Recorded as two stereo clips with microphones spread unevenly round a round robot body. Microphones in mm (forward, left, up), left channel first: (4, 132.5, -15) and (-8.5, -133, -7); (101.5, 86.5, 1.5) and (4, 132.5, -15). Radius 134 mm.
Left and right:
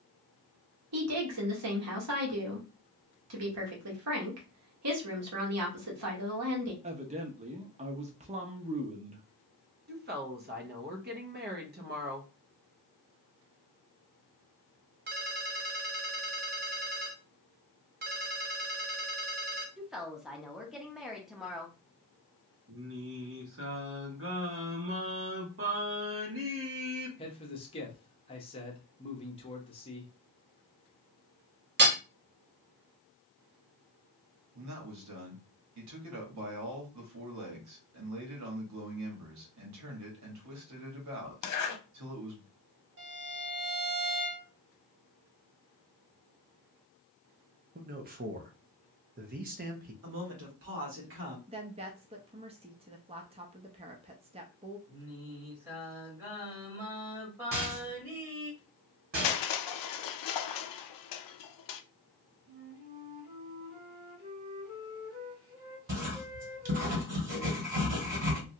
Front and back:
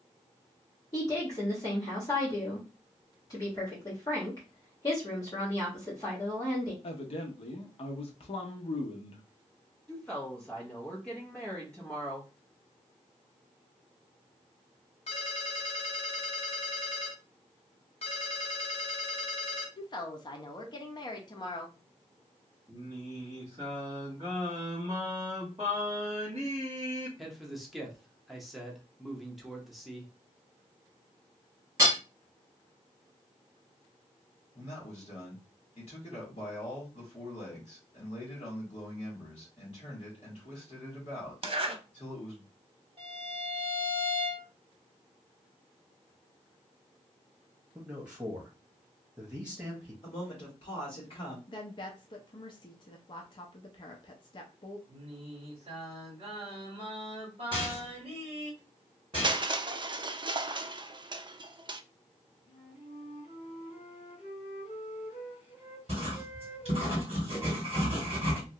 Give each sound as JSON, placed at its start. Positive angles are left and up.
{"t": 0.9, "sound": "a woman speaking", "azimuth_deg": -95, "distance_m": 1.1}
{"t": 6.8, "sound": "a man speaking", "azimuth_deg": -35, "distance_m": 0.6}
{"t": 9.9, "sound": "a woman speaking", "azimuth_deg": -115, "distance_m": 0.8}
{"t": 15.1, "sound": "a ringtone", "azimuth_deg": -40, "distance_m": 0.6}
{"t": 19.8, "sound": "a woman speaking", "azimuth_deg": -5, "distance_m": 0.7}
{"t": 22.7, "sound": "singing", "azimuth_deg": -135, "distance_m": 1.2}
{"t": 27.2, "sound": "a man speaking", "azimuth_deg": 85, "distance_m": 0.9}
{"t": 31.8, "sound": "hammering", "azimuth_deg": -140, "distance_m": 1.0}
{"t": 34.5, "sound": "a man speaking", "azimuth_deg": -80, "distance_m": 1.3}
{"t": 41.4, "sound": "a zipper", "azimuth_deg": 120, "distance_m": 0.9}
{"t": 43.0, "sound": "a violin", "azimuth_deg": -140, "distance_m": 1.8}
{"t": 47.8, "sound": "a man speaking", "azimuth_deg": -140, "distance_m": 0.7}
{"t": 50.0, "sound": "a man speaking", "azimuth_deg": -75, "distance_m": 1.3}
{"t": 51.5, "sound": "a woman speaking", "azimuth_deg": -40, "distance_m": 0.5}
{"t": 54.9, "sound": "singing", "azimuth_deg": -175, "distance_m": 1.6}
{"t": 57.5, "sound": "a rattle", "azimuth_deg": -135, "distance_m": 1.6}
{"t": 59.2, "sound": "crushing", "azimuth_deg": 100, "distance_m": 0.5}
{"t": 62.5, "sound": "a flute", "azimuth_deg": -50, "distance_m": 1.4}
{"t": 65.9, "sound": "writing", "azimuth_deg": -140, "distance_m": 1.7}